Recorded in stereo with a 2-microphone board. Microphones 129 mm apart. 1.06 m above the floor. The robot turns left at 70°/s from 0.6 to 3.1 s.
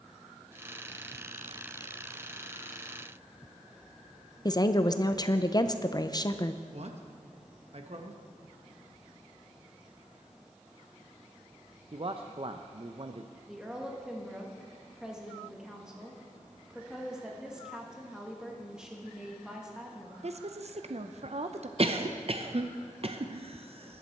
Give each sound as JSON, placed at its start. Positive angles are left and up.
{"t": 4.5, "sound": "a woman speaking", "side_deg": 30, "distance_m": 0.5}
{"t": 6.7, "sound": "a man speaking", "side_deg": -55, "distance_m": 1.2}
{"t": 11.9, "sound": "a man speaking", "side_deg": -45, "distance_m": 0.5}
{"t": 13.5, "sound": "a woman speaking", "side_deg": -5, "distance_m": 1.6}
{"t": 20.2, "sound": "a woman speaking", "side_deg": -55, "distance_m": 0.6}
{"t": 21.8, "sound": "a cough", "side_deg": -50, "distance_m": 0.6}